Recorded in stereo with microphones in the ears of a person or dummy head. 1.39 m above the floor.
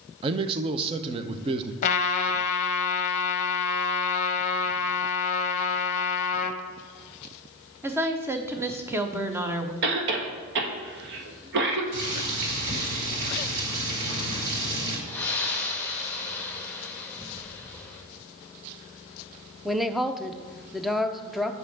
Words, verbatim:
I mix a little sentiment with business. As I said to Miss Kilburn on our When they halted, the dogs dropped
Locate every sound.
0.2 s a man speaking: 35° right (ahead or behind), 0.6 m
1.8 s a trumpet: 40° left (ahead or behind), 0.7 m
7.8 s a woman speaking: 10° right (ahead or behind), 0.7 m
9.8 s a cough: 70° right (ahead or behind), 1.4 m
11.9 s boiling: 65° right (ahead or behind), 3.5 m
15.1 s breathing: 10° left (ahead or behind), 0.9 m
19.6 s a woman speaking: centre (ahead or behind), 0.5 m